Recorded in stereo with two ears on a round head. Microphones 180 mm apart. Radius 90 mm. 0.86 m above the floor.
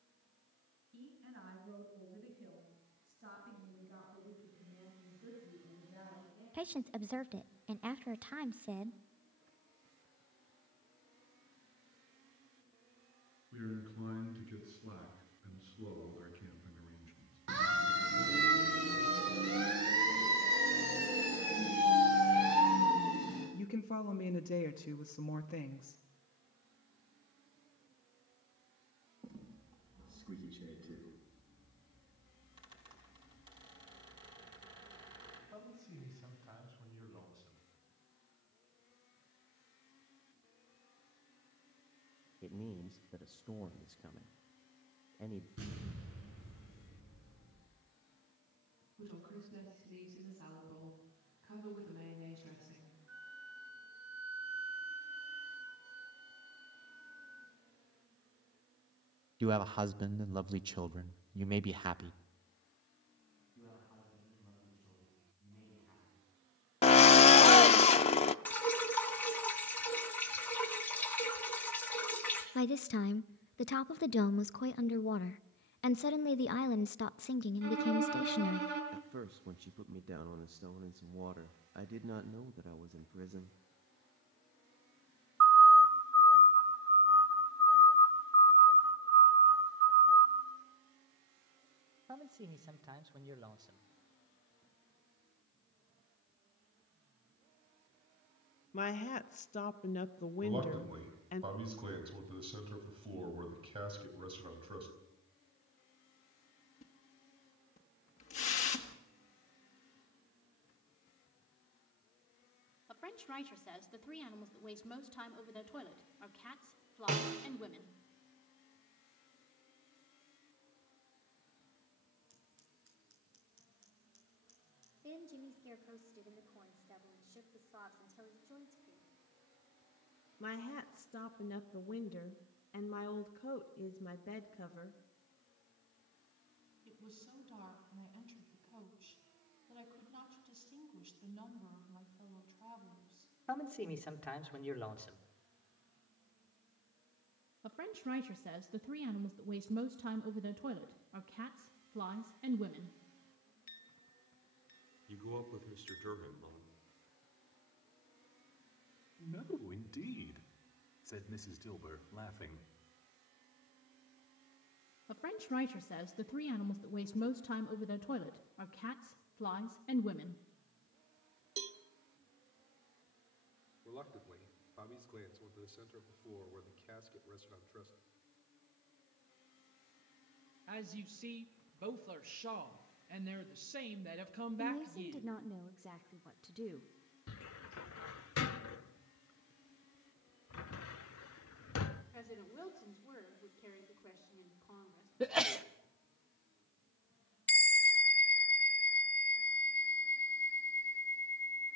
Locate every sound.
0.9 s a woman speaking: 70° right (ahead or behind), 6 m; by 6.4 s 20° right (ahead or behind), 9 m
6.5 s a woman speaking: 10° right (ahead or behind), 0.6 m
13.5 s a man speaking: 70° right (ahead or behind), 9.5 m
17.5 s a siren: 65° right (ahead or behind), 2.5 m; by 23.4 s 5° right (ahead or behind), 9 m
23.5 s a woman speaking: 40° left (ahead or behind), 1.0 m
29.2 s a squeak: 25° right (ahead or behind), 6 m
35.5 s a man speaking: 20° right (ahead or behind), 6.5 m
42.4 s a man speaking: centre (ahead or behind), 0.7 m
45.6 s an explosion: 80° right, 8 m
49.0 s a woman speaking: 80° right, 8.5 m
53.1 s a flute: 70° right (ahead or behind), 3 m
59.4 s a man speaking: 25° right (ahead or behind), 0.6 m
63.5 s a man speaking: 5° left (ahead or behind), 9 m
66.8 s a drill: 30° left (ahead or behind), 0.5 m
68.5 s dripping: 10° left (ahead or behind), 1.8 m
72.5 s a woman speaking: 55° left (ahead or behind), 0.5 m
77.6 s a violin: 50° right (ahead or behind), 4.5 m
78.9 s a man speaking: 55° right (ahead or behind), 0.6 m
85.4 s a siren: 75° right (ahead or behind), 4 m; by 90.3 s 60° right (ahead or behind), 8.5 m
92.1 s a man speaking: 20° right (ahead or behind), 1.0 m
98.7 s a woman speaking: 40° left (ahead or behind), 0.8 m
100.4 s a man speaking: 25° right (ahead or behind), 4.5 m
106.8 s a splash: 35° left (ahead or behind), 1.7 m
112.9 s a woman speaking: 5° left (ahead or behind), 2.5 m
117.1 s a snare drum: 40° right (ahead or behind), 2 m
122.3 s scissors: 60° right (ahead or behind), 5.5 m
125.0 s a woman speaking: 15° right (ahead or behind), 2.5 m
130.4 s a woman speaking: 40° left (ahead or behind), 1.1 m
136.8 s a woman speaking: 30° right (ahead or behind), 6 m
143.5 s a man speaking: 5° left (ahead or behind), 2 m
147.6 s a woman speaking: 50° right (ahead or behind), 0.9 m
153.7 s a clink: 45° left (ahead or behind), 1.8 m
155.1 s a man speaking: 75° right (ahead or behind), 2 m
159.2 s a man speaking: 15° left (ahead or behind), 1.7 m
165.1 s a woman speaking: 45° left (ahead or behind), 0.8 m
171.6 s a cowbell: 35° right (ahead or behind), 1.0 m
173.8 s a man speaking: 5° right (ahead or behind), 3 m
180.7 s a woman speaking: 45° right (ahead or behind), 1.4 m
184.6 s a woman speaking: centre (ahead or behind), 0.8 m
187.3 s a cupboard door: 85° left, 0.6 m
192.1 s a woman speaking: 15° left (ahead or behind), 2 m
195.2 s a sneeze: 5° right (ahead or behind), 1.0 m
197.5 s a bell: 10° left (ahead or behind), 0.8 m